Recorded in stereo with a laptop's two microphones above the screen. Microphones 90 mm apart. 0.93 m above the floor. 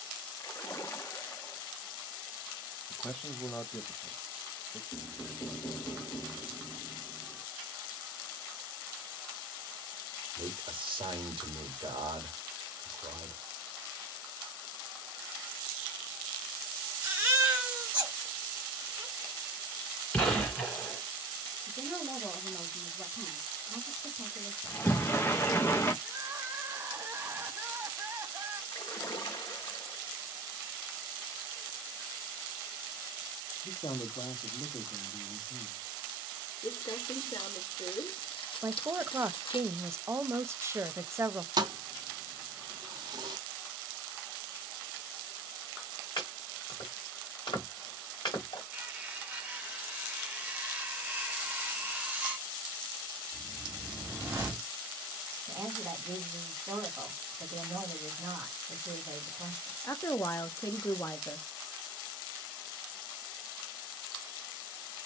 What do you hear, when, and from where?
0.4 s a splash: 35° left (ahead or behind), 0.6 m
2.9 s a man speaking: 20° left (ahead or behind), 0.7 m
4.9 s knocking: 30° left (ahead or behind), 1.1 m
10.4 s a man speaking: 70° right (ahead or behind), 1.3 m
17.0 s a baby crying: 20° right (ahead or behind), 1.7 m
20.1 s a gunshot: 10° left (ahead or behind), 1.4 m
21.7 s a woman speaking: 5° left (ahead or behind), 1.2 m
24.6 s a sliding door: 25° left (ahead or behind), 0.5 m
26.0 s crying: 25° right (ahead or behind), 0.6 m
28.7 s a splash: 55° left (ahead or behind), 1.4 m
33.6 s a man speaking: 50° left (ahead or behind), 1.1 m
36.6 s crumpling: 70° left (ahead or behind), 0.8 m
38.6 s a woman speaking: 30° right (ahead or behind), 0.6 m
41.6 s a thud: 50° right (ahead or behind), 0.8 m
46.2 s chopping: 60° left (ahead or behind), 1.7 m
48.7 s cutlery clinking: 15° right (ahead or behind), 0.8 m
53.3 s a whoosh: 25° right (ahead or behind), 1.7 m
55.5 s a woman speaking: 20° right (ahead or behind), 2 m
59.8 s a woman speaking: 30° left (ahead or behind), 0.5 m